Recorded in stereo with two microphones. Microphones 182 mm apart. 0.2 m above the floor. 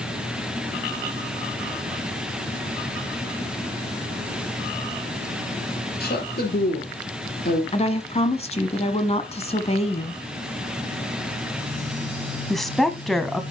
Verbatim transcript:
Shut the door. And I have promised you that I will not disobey you. The spectre of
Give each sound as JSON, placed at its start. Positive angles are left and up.
{"t": 6.0, "sound": "a woman speaking", "side_deg": 60, "distance_m": 4.0}
{"t": 7.7, "sound": "a woman speaking", "side_deg": 35, "distance_m": 1.2}
{"t": 12.5, "sound": "a woman speaking", "side_deg": 0, "distance_m": 1.0}